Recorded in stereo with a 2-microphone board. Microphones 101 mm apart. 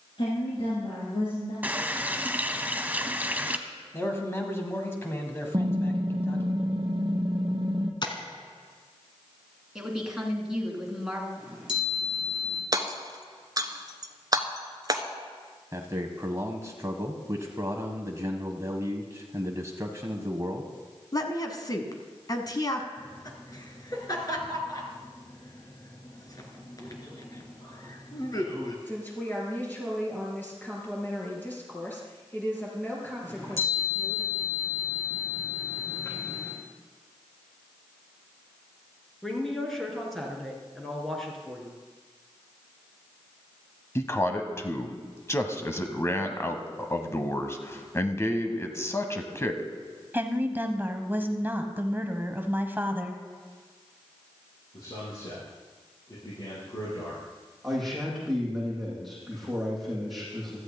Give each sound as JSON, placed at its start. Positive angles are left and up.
{"t": 0.2, "sound": "a woman speaking", "side_deg": 50, "distance_m": 3.0}
{"t": 1.6, "sound": "a running tap", "side_deg": -15, "distance_m": 0.8}
{"t": 3.9, "sound": "a man speaking", "side_deg": 25, "distance_m": 1.7}
{"t": 5.5, "sound": "typing on a keyboard", "side_deg": -55, "distance_m": 1.3}
{"t": 8.0, "sound": "tapping", "side_deg": 50, "distance_m": 1.1}
{"t": 9.8, "sound": "a woman speaking", "side_deg": -5, "distance_m": 3.0}
{"t": 11.4, "sound": "a chime", "side_deg": -10, "distance_m": 5.5}
{"t": 12.7, "sound": "hammering", "side_deg": -40, "distance_m": 1.0}
{"t": 15.7, "sound": "a man speaking", "side_deg": -30, "distance_m": 1.1}
{"t": 21.1, "sound": "a woman speaking", "side_deg": 40, "distance_m": 1.5}
{"t": 23.0, "sound": "laughter", "side_deg": 40, "distance_m": 2.5}
{"t": 28.9, "sound": "a woman speaking", "side_deg": 15, "distance_m": 4.5}
{"t": 33.2, "sound": "a chime", "side_deg": 25, "distance_m": 6.0}
{"t": 39.2, "sound": "a woman speaking", "side_deg": 0, "distance_m": 3.0}
{"t": 44.0, "sound": "a man speaking", "side_deg": 25, "distance_m": 1.1}
{"t": 50.1, "sound": "a woman speaking", "side_deg": -20, "distance_m": 1.1}
{"t": 54.7, "sound": "a man speaking", "side_deg": 50, "distance_m": 6.0}
{"t": 57.6, "sound": "a man speaking", "side_deg": 0, "distance_m": 7.5}